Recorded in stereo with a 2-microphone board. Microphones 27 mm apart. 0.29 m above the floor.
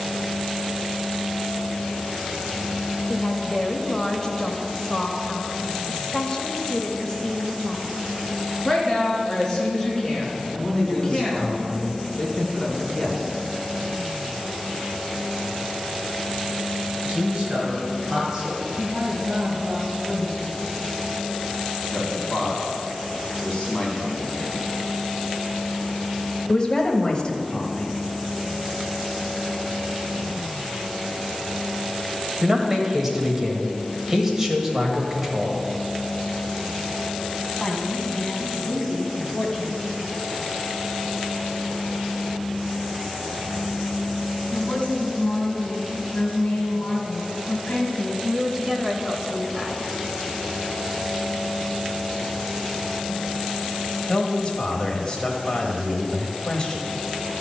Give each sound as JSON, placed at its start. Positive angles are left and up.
{"t": 3.1, "sound": "a woman speaking", "side_deg": 20, "distance_m": 0.9}
{"t": 8.7, "sound": "a woman speaking", "side_deg": 15, "distance_m": 2.5}
{"t": 10.6, "sound": "a man speaking", "side_deg": 15, "distance_m": 3.0}
{"t": 17.1, "sound": "a man speaking", "side_deg": -40, "distance_m": 3.5}
{"t": 18.7, "sound": "a woman speaking", "side_deg": -45, "distance_m": 3.0}
{"t": 21.9, "sound": "a man speaking", "side_deg": 30, "distance_m": 2.5}
{"t": 26.5, "sound": "a woman speaking", "side_deg": 25, "distance_m": 1.1}
{"t": 32.4, "sound": "a man speaking", "side_deg": -20, "distance_m": 1.5}
{"t": 37.6, "sound": "a woman speaking", "side_deg": 10, "distance_m": 1.7}
{"t": 44.5, "sound": "a woman speaking", "side_deg": 60, "distance_m": 1.6}
{"t": 48.2, "sound": "a woman speaking", "side_deg": -15, "distance_m": 0.9}
{"t": 54.1, "sound": "a man speaking", "side_deg": 25, "distance_m": 1.1}